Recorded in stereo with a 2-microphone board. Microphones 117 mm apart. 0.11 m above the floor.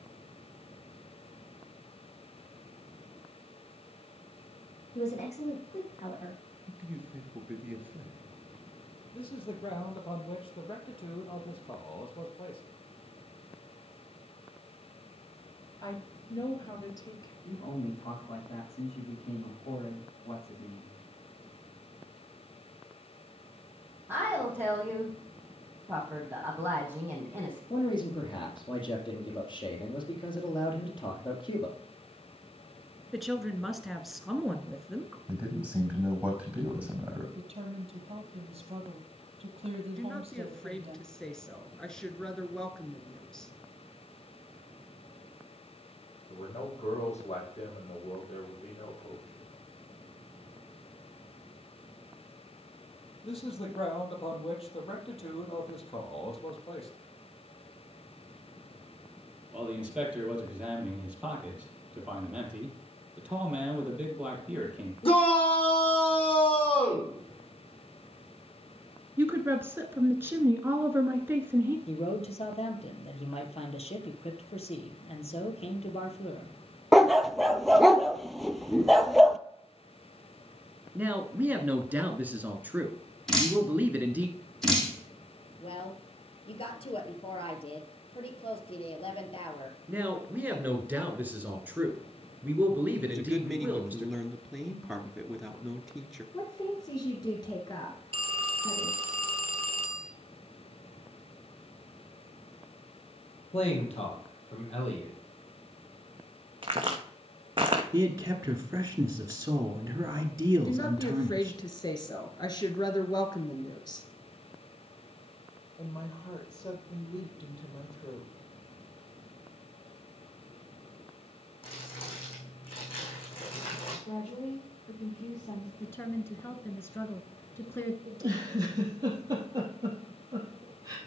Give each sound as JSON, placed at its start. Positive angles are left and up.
{"t": 5.0, "sound": "a woman speaking", "side_deg": 70, "distance_m": 5.0}
{"t": 6.7, "sound": "a man speaking", "side_deg": -15, "distance_m": 2.0}
{"t": 9.1, "sound": "a man speaking", "side_deg": 50, "distance_m": 2.5}
{"t": 15.8, "sound": "a woman speaking", "side_deg": 35, "distance_m": 2.0}
{"t": 17.4, "sound": "a man speaking", "side_deg": 60, "distance_m": 7.0}
{"t": 24.1, "sound": "a woman speaking", "side_deg": -15, "distance_m": 3.5}
{"t": 27.7, "sound": "a man speaking", "side_deg": 45, "distance_m": 2.5}
{"t": 33.1, "sound": "a woman speaking", "side_deg": 0, "distance_m": 1.2}
{"t": 35.3, "sound": "a man speaking", "side_deg": -15, "distance_m": 5.0}
{"t": 37.4, "sound": "a woman speaking", "side_deg": -60, "distance_m": 3.0}
{"t": 40.0, "sound": "a woman speaking", "side_deg": 5, "distance_m": 1.4}
{"t": 46.3, "sound": "a man speaking", "side_deg": 70, "distance_m": 5.5}
{"t": 53.2, "sound": "a man speaking", "side_deg": 55, "distance_m": 3.5}
{"t": 59.5, "sound": "a man speaking", "side_deg": -10, "distance_m": 3.5}
{"t": 65.0, "sound": "a shout", "side_deg": 50, "distance_m": 5.0}
{"t": 69.2, "sound": "a woman speaking", "side_deg": -20, "distance_m": 1.1}
{"t": 71.9, "sound": "a man speaking", "side_deg": 60, "distance_m": 2.0}
{"t": 76.9, "sound": "a dog barking", "side_deg": 0, "distance_m": 0.6}
{"t": 81.0, "sound": "a man speaking", "side_deg": -15, "distance_m": 1.2}
{"t": 83.3, "sound": "dripping", "side_deg": 5, "distance_m": 3.5}
{"t": 85.6, "sound": "a woman speaking", "side_deg": 55, "distance_m": 2.0}
{"t": 89.9, "sound": "a man speaking", "side_deg": -15, "distance_m": 1.8}
{"t": 93.1, "sound": "a man speaking", "side_deg": 0, "distance_m": 1.3}
{"t": 96.3, "sound": "a woman speaking", "side_deg": 35, "distance_m": 2.0}
{"t": 98.1, "sound": "a phone ringing", "side_deg": -55, "distance_m": 1.3}
{"t": 103.5, "sound": "a man speaking", "side_deg": 65, "distance_m": 3.0}
{"t": 106.6, "sound": "a crack", "side_deg": -45, "distance_m": 1.6}
{"t": 107.9, "sound": "a man speaking", "side_deg": -25, "distance_m": 1.3}
{"t": 110.7, "sound": "a woman speaking", "side_deg": 40, "distance_m": 1.7}
{"t": 115.8, "sound": "a woman speaking", "side_deg": 35, "distance_m": 3.0}
{"t": 121.6, "sound": "crumpling", "side_deg": 50, "distance_m": 5.0}
{"t": 124.0, "sound": "a woman speaking", "side_deg": 65, "distance_m": 7.0}
{"t": 125.8, "sound": "a woman speaking", "side_deg": 20, "distance_m": 1.1}
{"t": 128.1, "sound": "a giggle", "side_deg": -30, "distance_m": 3.0}